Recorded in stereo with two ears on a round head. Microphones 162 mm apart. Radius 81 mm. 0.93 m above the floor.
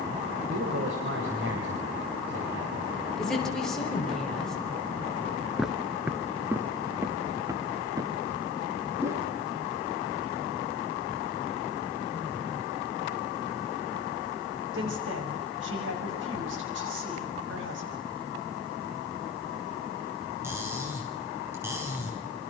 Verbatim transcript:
Is it to be soon, he asked. Since then, she had refused to see her husband.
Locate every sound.
0.5 s a man speaking: 75° right (ahead or behind), 4 m
3.2 s a woman speaking: 5° left (ahead or behind), 5 m
5.6 s footsteps: centre (ahead or behind), 0.9 m; by 8.1 s 20° right (ahead or behind), 1.9 m
9.0 s a whoosh: 15° right (ahead or behind), 3 m
14.7 s a woman speaking: 80° right, 6.5 m
20.4 s cutlery clinking: 15° right (ahead or behind), 5 m